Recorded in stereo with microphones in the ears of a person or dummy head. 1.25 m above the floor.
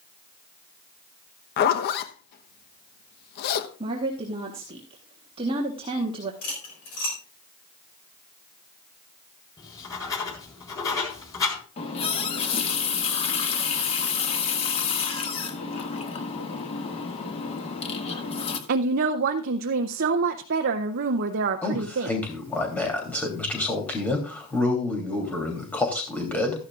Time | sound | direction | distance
1.6 | a zipper | 60° left (ahead or behind) | 0.9 m
3.8 | a woman speaking | 30° right (ahead or behind) | 1.2 m
6.4 | cutlery clinking | 40° left (ahead or behind) | 3.5 m
9.6 | writing | 25° left (ahead or behind) | 4.5 m
11.8 | a running tap | 40° left (ahead or behind) | 1.8 m
18.7 | a woman speaking | 50° right (ahead or behind) | 0.7 m
21.6 | a man speaking | 5° left (ahead or behind) | 3 m